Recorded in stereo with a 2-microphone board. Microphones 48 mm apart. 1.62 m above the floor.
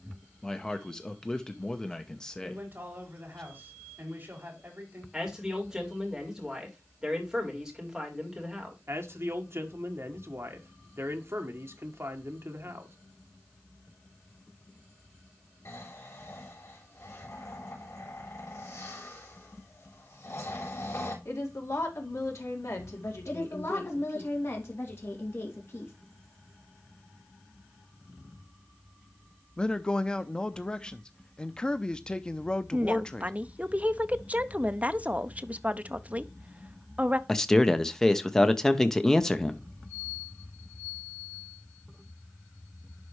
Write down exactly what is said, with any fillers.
My heart was uplifted more than I can They say. went all over the house, and we shall have everything. As to the old gentleman and his wife, their infirmities confined them to the house. As to the old gentleman and his wife, their infirmities confined them to the house. It is the lot of military men to vegetate. It is the lot of military men to vegetate in days of peace. Men are going out in all directions, and Kirby is taking the road to no, War Train. Bunny, you'll behave like a gentleman, that is all, she responded thoughtfully. Oh, I stared at his face without attempting to answer him.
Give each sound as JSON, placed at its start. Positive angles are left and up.
{"t": 0.4, "sound": "a man speaking", "side_deg": 15, "distance_m": 0.8}
{"t": 2.4, "sound": "a man speaking", "side_deg": -40, "distance_m": 5.5}
{"t": 5.1, "sound": "a man speaking", "side_deg": -10, "distance_m": 3.5}
{"t": 8.9, "sound": "a man speaking", "side_deg": -55, "distance_m": 1.6}
{"t": 15.7, "sound": "snoring", "side_deg": 80, "distance_m": 3.5}
{"t": 21.2, "sound": "a woman speaking", "side_deg": 80, "distance_m": 2.5}
{"t": 23.2, "sound": "a woman speaking", "side_deg": 55, "distance_m": 2.5}
{"t": 29.6, "sound": "a man speaking", "side_deg": 15, "distance_m": 0.5}
{"t": 32.7, "sound": "a woman speaking", "side_deg": -30, "distance_m": 0.6}
{"t": 37.3, "sound": "a man speaking", "side_deg": 10, "distance_m": 0.8}